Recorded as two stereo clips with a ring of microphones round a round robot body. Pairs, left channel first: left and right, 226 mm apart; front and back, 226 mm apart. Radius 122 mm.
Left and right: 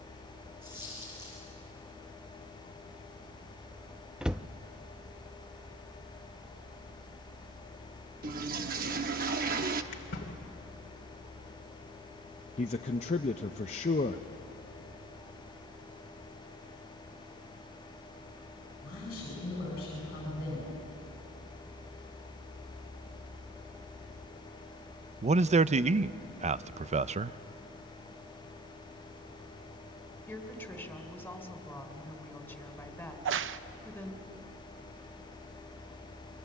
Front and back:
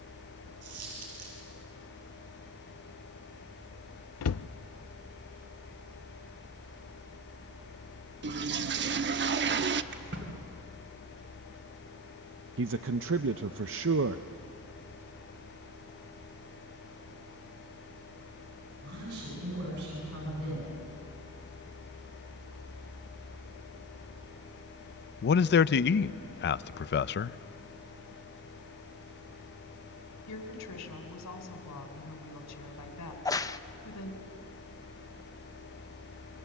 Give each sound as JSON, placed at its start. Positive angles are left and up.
{"t": 0.6, "sound": "a dropped coin", "azimuth_deg": -170, "distance_m": 7.5}
{"t": 4.2, "sound": "a cupboard door", "azimuth_deg": -5, "distance_m": 0.5}
{"t": 8.2, "sound": "a toilet flushing", "azimuth_deg": -145, "distance_m": 0.9}
{"t": 9.9, "sound": "a splash", "azimuth_deg": 135, "distance_m": 2.5}
{"t": 12.6, "sound": "a man speaking", "azimuth_deg": 150, "distance_m": 0.5}
{"t": 18.8, "sound": "a woman speaking", "azimuth_deg": 145, "distance_m": 8.5}
{"t": 25.2, "sound": "a man speaking", "azimuth_deg": -35, "distance_m": 0.6}
{"t": 30.3, "sound": "a woman speaking", "azimuth_deg": 10, "distance_m": 3.5}
{"t": 33.1, "sound": "a crack", "azimuth_deg": -70, "distance_m": 0.7}